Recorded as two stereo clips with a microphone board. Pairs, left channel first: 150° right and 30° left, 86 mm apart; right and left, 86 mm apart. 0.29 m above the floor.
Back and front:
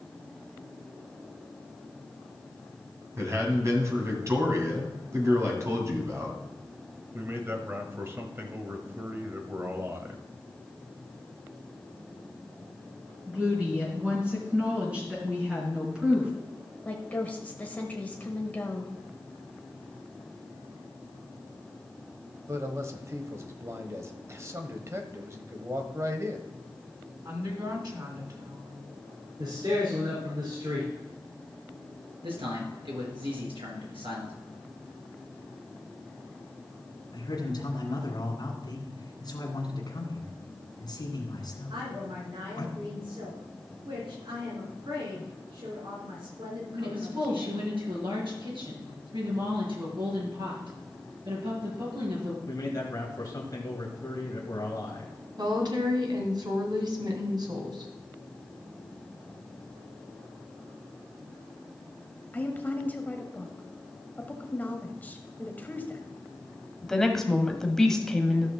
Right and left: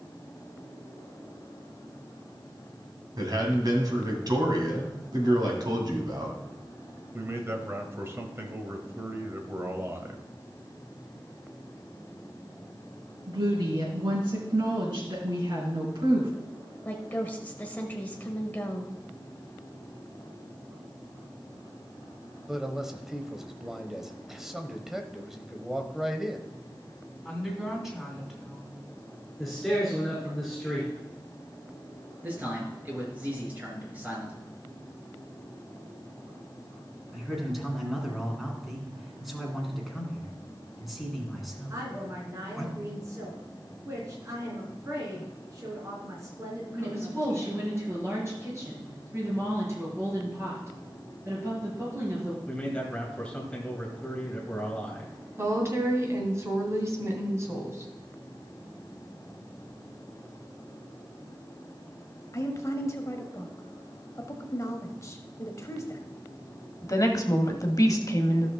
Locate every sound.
3.2 s a man speaking: 75° left, 2.5 m
7.1 s a man speaking: 65° left, 1.2 m
13.3 s a woman speaking: 105° left, 4 m
16.9 s a woman speaking: 115° right, 1.2 m
22.5 s a man speaking: 10° left, 1.0 m
27.2 s a woman speaking: 5° left, 3 m
29.4 s a man speaking: straight ahead, 3 m
32.2 s a man speaking: 20° left, 3.5 m
37.1 s a man speaking: straight behind, 2.5 m
41.7 s a woman speaking: 40° left, 3 m
46.7 s a woman speaking: 35° left, 5.5 m
52.5 s a man speaking: 155° right, 1.7 m
55.4 s a woman speaking: 45° left, 2.5 m
62.3 s a woman speaking: 95° right, 1.3 m
66.8 s a woman speaking: 70° right, 1.3 m